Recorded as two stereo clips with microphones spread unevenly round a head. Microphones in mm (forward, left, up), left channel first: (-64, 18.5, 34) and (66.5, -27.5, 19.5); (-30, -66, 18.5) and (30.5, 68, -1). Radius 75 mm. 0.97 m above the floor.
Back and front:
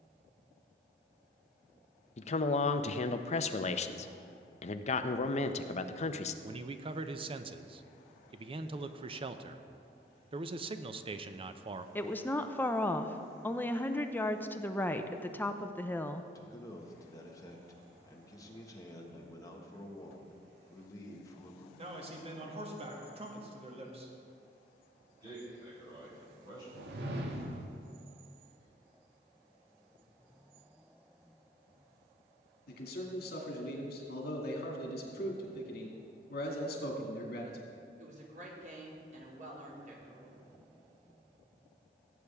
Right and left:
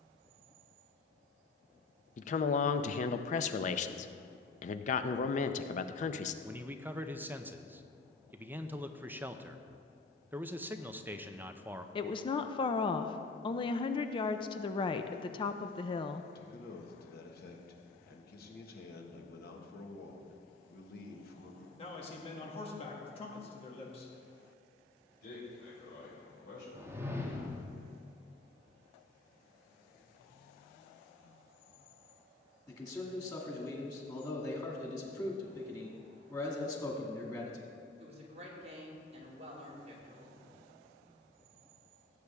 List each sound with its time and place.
2.2 s a man speaking: 160° right, 0.6 m
6.4 s a man speaking: straight ahead, 0.6 m
11.9 s a woman speaking: 130° right, 0.6 m
16.3 s a man speaking: 135° right, 1.5 m
21.8 s a man speaking: 60° right, 2 m
25.2 s a man speaking: 80° right, 4.5 m
26.8 s a whoosh: 10° right, 1.1 m
32.7 s a man speaking: 175° left, 2 m
38.0 s a woman speaking: 15° left, 2.5 m